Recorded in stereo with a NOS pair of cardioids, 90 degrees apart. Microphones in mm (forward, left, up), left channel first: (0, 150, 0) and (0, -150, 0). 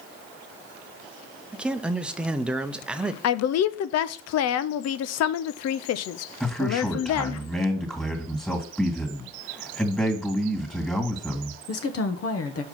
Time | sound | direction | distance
1.5 | a man speaking | 5° right | 0.8 m
3.2 | a woman speaking | 70° left | 0.6 m
6.4 | a man speaking | 5° left | 2.5 m
11.7 | a woman speaking | 55° left | 1.2 m